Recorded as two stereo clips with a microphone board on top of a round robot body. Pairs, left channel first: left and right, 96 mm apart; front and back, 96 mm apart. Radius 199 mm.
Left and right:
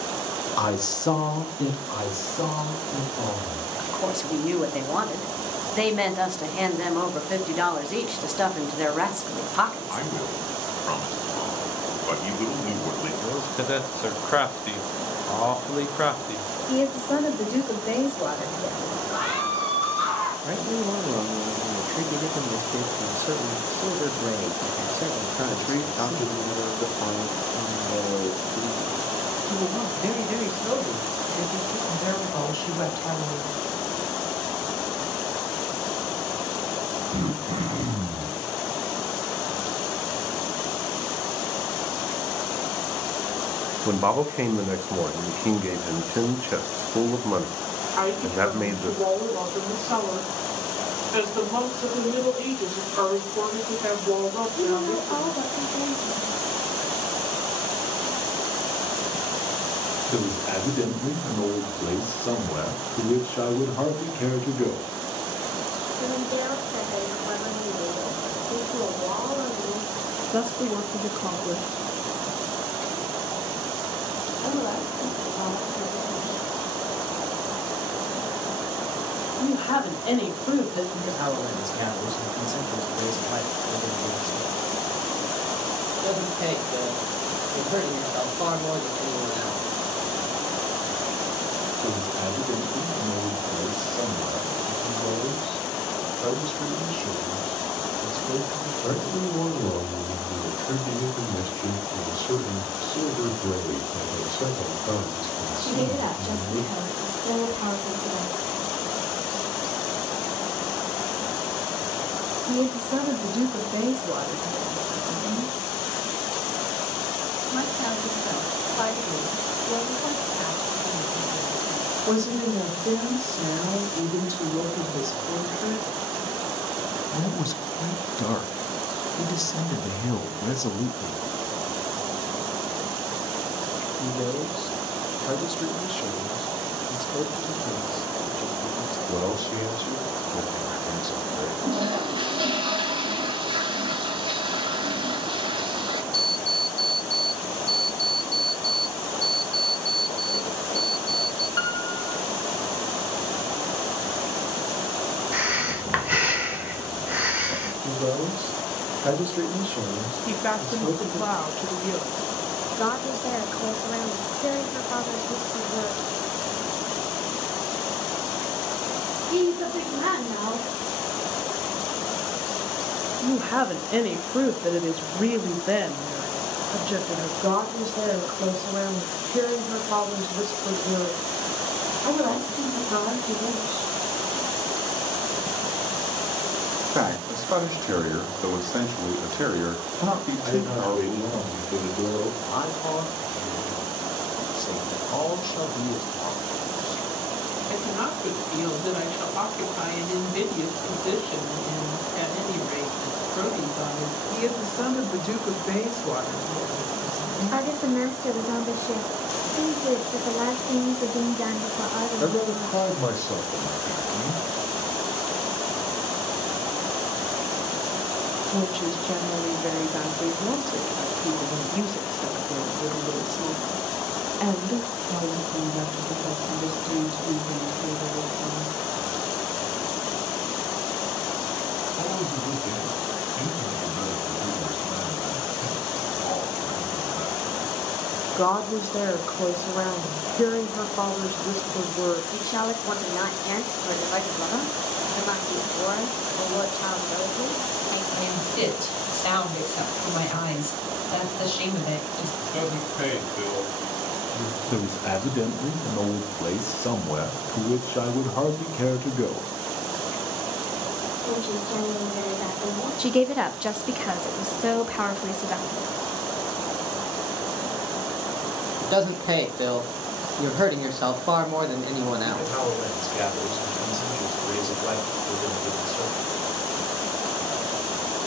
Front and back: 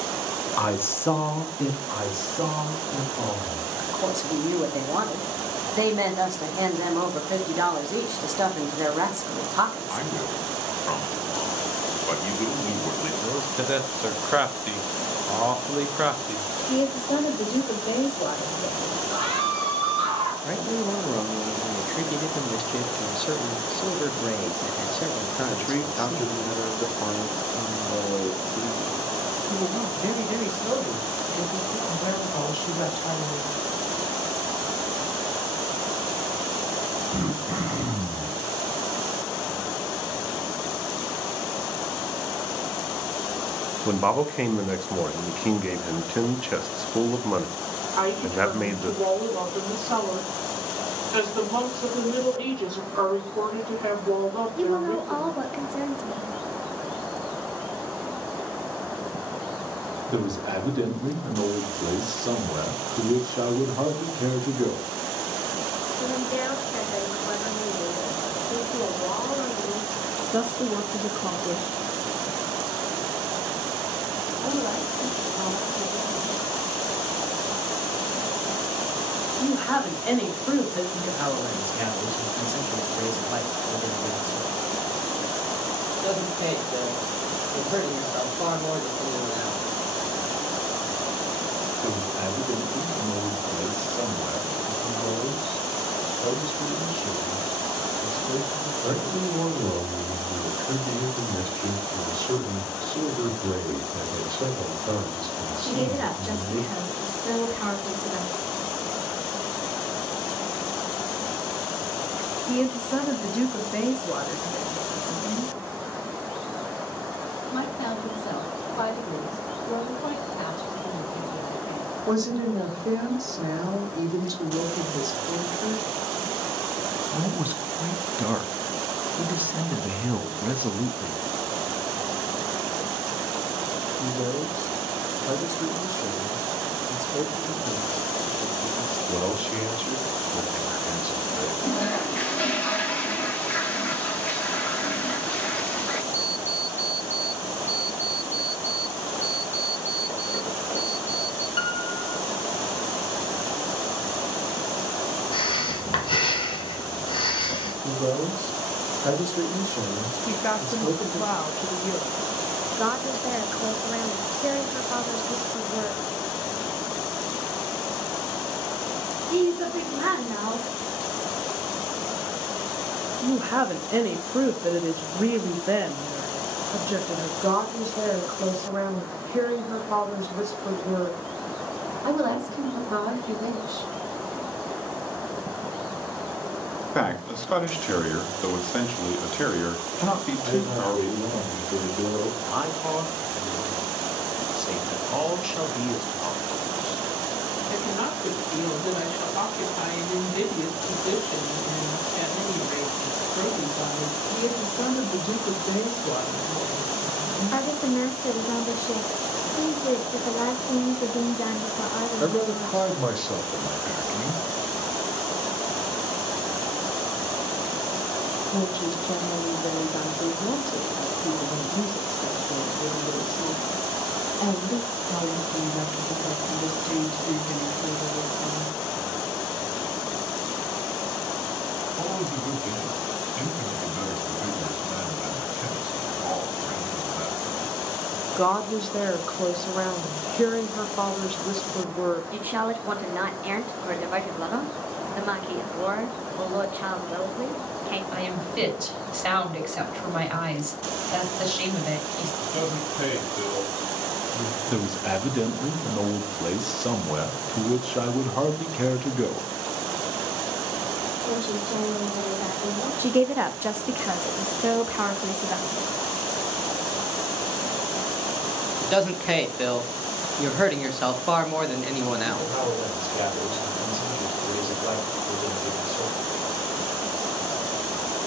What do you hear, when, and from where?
0.6 s a man speaking: 60° left, 1.0 m
1.9 s a man speaking: 140° left, 1.8 m
3.8 s a woman speaking: 170° right, 1.2 m
9.9 s a man speaking: 45° left, 1.4 m
13.2 s a man speaking: 135° left, 0.8 m
16.7 s a woman speaking: 25° left, 1.8 m
19.1 s a scream: 175° right, 1.8 m
20.4 s a man speaking: 75° right, 0.8 m
25.5 s a man speaking: 60° left, 0.9 m
29.5 s a man speaking: 150° right, 1.6 m
31.9 s a woman speaking: 40° left, 1.8 m
37.1 s throat clearing: 120° right, 0.8 m
43.9 s a man speaking: 105° right, 0.7 m
47.9 s a woman speaking: 150° right, 2.5 m
54.5 s a woman speaking: 100° left, 1.1 m
60.1 s a man speaking: 155° left, 1.4 m
66.0 s a woman speaking: 55° right, 1.3 m
70.3 s a woman speaking: 130° right, 0.7 m
74.4 s a woman speaking: 130° left, 1.5 m
79.4 s a woman speaking: 80° left, 1.9 m
80.9 s a man speaking: 120° right, 1.8 m
85.9 s a man speaking: 120° right, 2.5 m
91.8 s a man speaking: 125° right, 1.0 m
94.8 s a man speaking: 10° left, 1.6 m
98.8 s a man speaking: 140° left, 2.0 m
105.6 s a woman speaking: 100° right, 2.5 m
112.5 s a woman speaking: 75° right, 1.1 m
117.5 s a woman speaking: 45° left, 1.4 m
122.1 s a woman speaking: 140° right, 1.5 m
127.1 s a man speaking: 115° left, 0.8 m
134.0 s a man speaking: straight behind, 0.9 m
139.1 s a man speaking: 110° right, 1.3 m
141.6 s a toilet flushing: 70° right, 0.7 m
146.1 s an alarm clock: 70° left, 1.1 m
151.6 s a piano: 35° left, 0.6 m
155.3 s breathing: 15° right, 1.2 m
157.8 s a man speaking: 150° right, 1.4 m
160.3 s a woman speaking: 35° left, 0.8 m
162.8 s a woman speaking: 115° left, 0.8 m
169.3 s a woman speaking: 120° right, 1.9 m
173.2 s a woman speaking: 150° right, 0.7 m
177.4 s a woman speaking: 130° right, 1.5 m
182.0 s a woman speaking: 145° right, 1.8 m
186.9 s a man speaking: 70° right, 1.1 m
190.4 s a man speaking: 175° right, 2.5 m
192.4 s a man speaking: 100° left, 1.1 m
197.7 s a woman speaking: 170° right, 3 m
204.3 s a woman speaking: 5° left, 1.5 m
207.5 s a woman speaking: 40° right, 0.9 m
212.2 s a man speaking: 105° left, 1.2 m
218.5 s a woman speaking: 5° right, 0.9 m
225.1 s a woman speaking: 85° right, 1.8 m
232.0 s a man speaking: 105° left, 2.5 m
238.4 s a woman speaking: 75° left, 0.8 m
242.3 s a woman speaking: 120° left, 0.9 m
248.1 s a woman speaking: 105° left, 2.5 m
252.4 s a man speaking: 165° right, 3 m
254.7 s a man speaking: 100° left, 1.0 m
261.2 s a woman speaking: 160° right, 3 m
263.0 s a woman speaking: 155° right, 0.7 m
268.8 s a man speaking: 90° right, 0.9 m
272.2 s a man speaking: straight behind, 2 m